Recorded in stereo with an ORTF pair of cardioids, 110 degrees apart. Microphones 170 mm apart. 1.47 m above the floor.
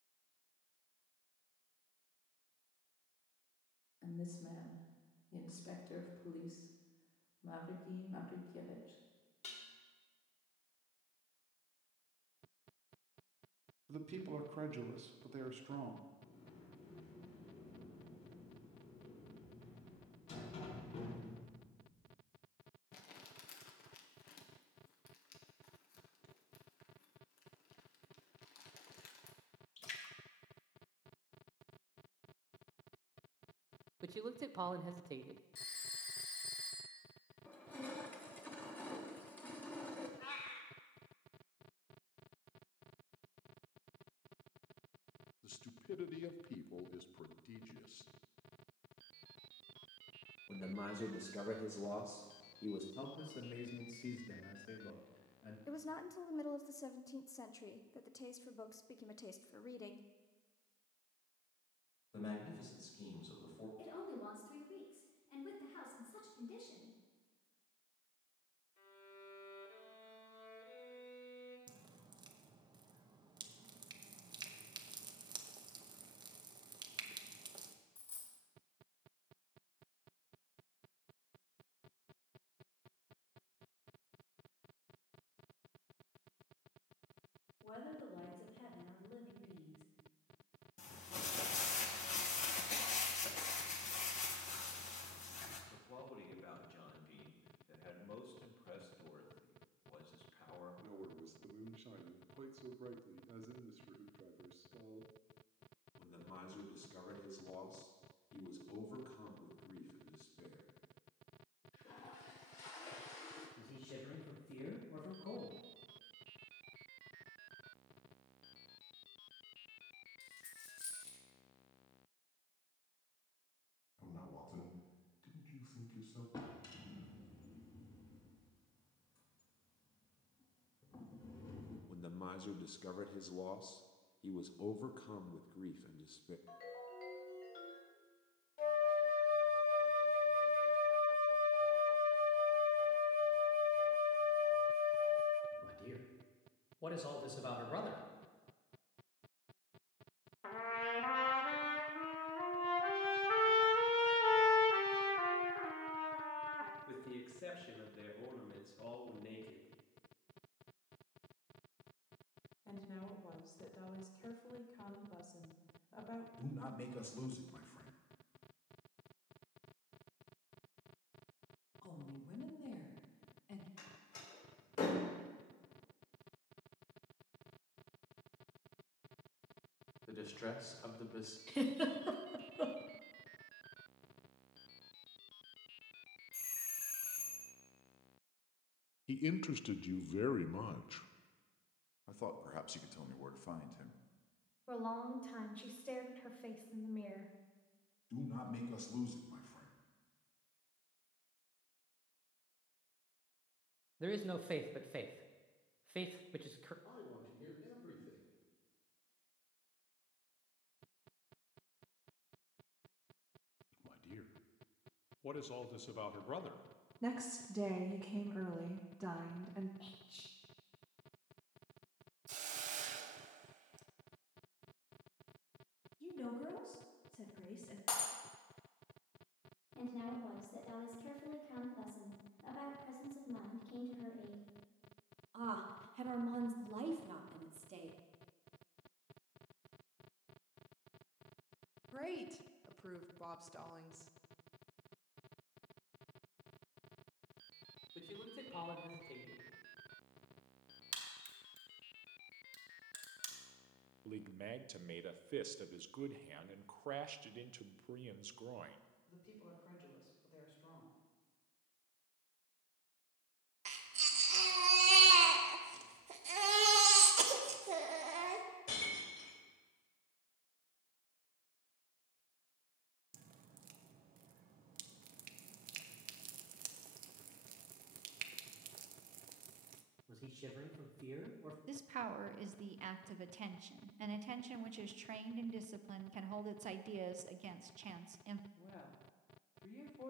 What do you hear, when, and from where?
4.0 s a woman speaking: 55° left, 3.5 m
9.4 s dishes clattering: 40° left, 2.5 m
13.9 s a man speaking: 45° right, 1.2 m
16.2 s a sliding door: 50° left, 5 m
22.9 s crumpling: 65° left, 1.3 m
29.8 s a splash: 45° left, 1.8 m
34.0 s a man speaking: 20° right, 0.5 m
35.5 s a phone ringing: 65° left, 2.5 m
37.5 s crushing: 10° left, 1.3 m
40.2 s a cat meowing: 30° left, 2.5 m
45.4 s a man speaking: 60° left, 0.7 m
50.5 s a man speaking: 20° left, 1.0 m
53.0 s a man speaking: 55° left, 2.5 m
55.7 s a woman speaking: 20° left, 0.6 m
62.1 s a man speaking: 45° left, 3 m
63.8 s a woman speaking: 55° left, 4 m
68.8 s a violin: 55° left, 2.5 m
71.7 s dripping: 25° right, 0.8 m
78.0 s a dropped coin: 35° left, 2.5 m
87.6 s a woman speaking: 65° left, 5 m
90.8 s crumpling: 50° left, 1.5 m
95.7 s a man speaking: 65° left, 2 m
100.8 s a man speaking: 40° right, 1.1 m
106.0 s a man speaking: 45° left, 2.5 m
111.7 s a toilet flushing: 50° left, 3 m
113.6 s a man speaking: 65° left, 1.8 m
120.2 s a dropped coin: 65° left, 2.5 m
124.0 s a man speaking: 40° left, 3 m
126.3 s a drawer: 30° left, 2.5 m
131.9 s a man speaking: 30° left, 0.6 m
136.5 s a ringtone: 65° left, 3 m
138.6 s a flute: 60° left, 1.1 m
145.5 s a man speaking: 25° left, 2 m
150.4 s a trumpet: 35° left, 1.6 m
156.9 s a man speaking: 65° left, 1.8 m
162.7 s a woman speaking: 20° left, 1.8 m
166.4 s a man speaking: 15° left, 1.6 m
171.8 s a woman speaking: 50° left, 2 m
173.8 s a door slam: 50° left, 4 m
180.1 s a man speaking: 15° left, 1.7 m
181.5 s a giggle: straight ahead, 1.1 m
186.3 s a doorbell: 40° left, 1.6 m
189.1 s a man speaking: 35° left, 0.5 m
192.1 s a man speaking: 70° left, 0.8 m
194.7 s a woman speaking: 10° left, 1.6 m
198.1 s a man speaking: 45° left, 2 m
204.0 s a man speaking: 5° right, 0.6 m
206.8 s a man speaking: 70° left, 3.5 m
213.7 s a man speaking: 40° left, 0.8 m
217.0 s a woman speaking: 5° right, 0.9 m
219.8 s whispering: 35° left, 1.3 m
222.3 s a hiss: 50° right, 0.5 m
226.0 s a woman speaking: 55° left, 2.5 m
227.9 s breaking glass: 70° left, 2.5 m
229.8 s a woman speaking: 70° left, 5 m
235.3 s a woman speaking: 40° right, 1.1 m
241.9 s a woman speaking: straight ahead, 0.9 m
247.9 s a man speaking: 35° left, 2.5 m
250.9 s a crack: 60° right, 1.5 m
254.1 s a man speaking: 60° right, 0.6 m
259.1 s a man speaking: 55° left, 5 m
263.6 s a baby crying: 45° right, 1.2 m
268.7 s breaking glass: 50° left, 3.5 m
273.1 s dripping: 60° right, 0.7 m
280.1 s a man speaking: 20° right, 1.2 m
281.7 s a woman speaking: 45° right, 0.7 m
288.6 s a woman speaking: 55° left, 1.5 m